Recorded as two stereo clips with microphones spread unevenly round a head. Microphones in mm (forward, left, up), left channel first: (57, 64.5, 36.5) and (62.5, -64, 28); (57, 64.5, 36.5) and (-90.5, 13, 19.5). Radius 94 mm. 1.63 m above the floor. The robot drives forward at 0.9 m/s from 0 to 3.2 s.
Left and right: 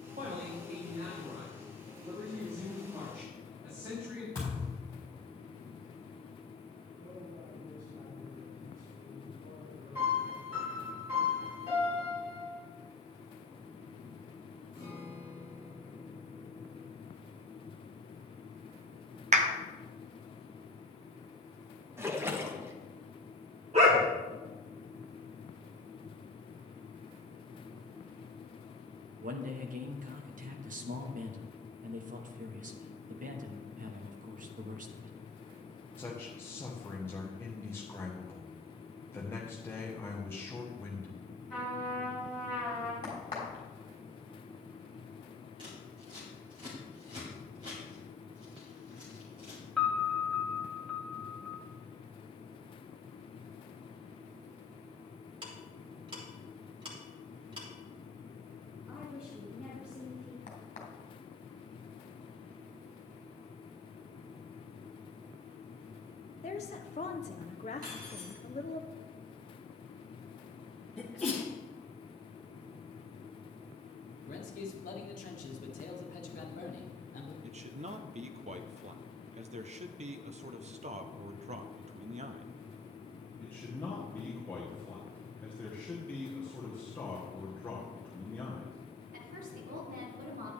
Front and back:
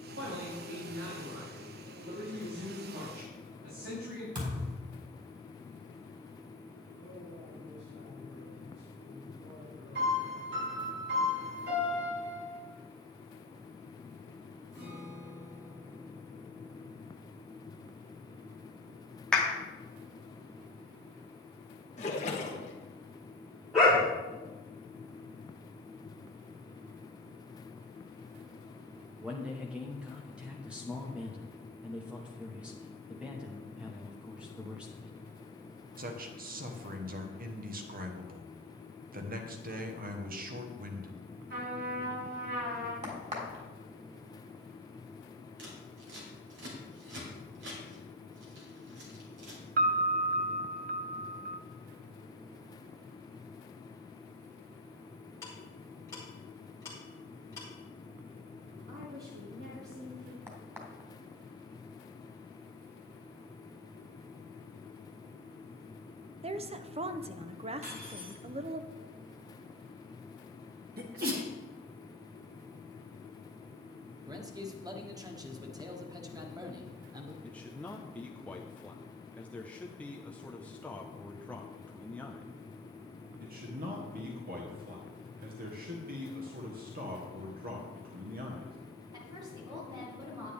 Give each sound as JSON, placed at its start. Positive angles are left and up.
{"t": 0.2, "sound": "a man speaking", "azimuth_deg": -130, "distance_m": 1.5}
{"t": 4.3, "sound": "a thud", "azimuth_deg": 165, "distance_m": 4.0}
{"t": 7.0, "sound": "a man speaking", "azimuth_deg": -145, "distance_m": 4.5}
{"t": 9.9, "sound": "a piano", "azimuth_deg": -165, "distance_m": 3.5}
{"t": 14.7, "sound": "a guitar", "azimuth_deg": -150, "distance_m": 5.0}
{"t": 19.3, "sound": "a clap", "azimuth_deg": -65, "distance_m": 0.8}
{"t": 22.0, "sound": "a splash", "azimuth_deg": -20, "distance_m": 1.1}
{"t": 23.7, "sound": "a dog barking", "azimuth_deg": -70, "distance_m": 2.0}
{"t": 29.2, "sound": "a man speaking", "azimuth_deg": -75, "distance_m": 1.2}
{"t": 36.0, "sound": "a man speaking", "azimuth_deg": 170, "distance_m": 1.3}
{"t": 41.5, "sound": "a trumpet", "azimuth_deg": 180, "distance_m": 3.0}
{"t": 43.0, "sound": "a crack", "azimuth_deg": 155, "distance_m": 3.5}
{"t": 45.6, "sound": "scissors", "azimuth_deg": -155, "distance_m": 2.5}
{"t": 49.8, "sound": "a piano", "azimuth_deg": 175, "distance_m": 0.5}
{"t": 55.4, "sound": "ticking", "azimuth_deg": -45, "distance_m": 2.0}
{"t": 58.9, "sound": "a woman speaking", "azimuth_deg": -170, "distance_m": 1.8}
{"t": 60.5, "sound": "a crack", "azimuth_deg": 125, "distance_m": 2.0}
{"t": 66.4, "sound": "a woman speaking", "azimuth_deg": 145, "distance_m": 0.7}
{"t": 67.8, "sound": "cutlery clinking", "azimuth_deg": -105, "distance_m": 3.5}
{"t": 71.0, "sound": "a sneeze", "azimuth_deg": 180, "distance_m": 3.0}
{"t": 74.3, "sound": "a man speaking", "azimuth_deg": 135, "distance_m": 1.6}
{"t": 77.4, "sound": "a man speaking", "azimuth_deg": -60, "distance_m": 0.8}
{"t": 83.4, "sound": "a man speaking", "azimuth_deg": 175, "distance_m": 1.4}
{"t": 89.1, "sound": "a woman speaking", "azimuth_deg": -90, "distance_m": 2.5}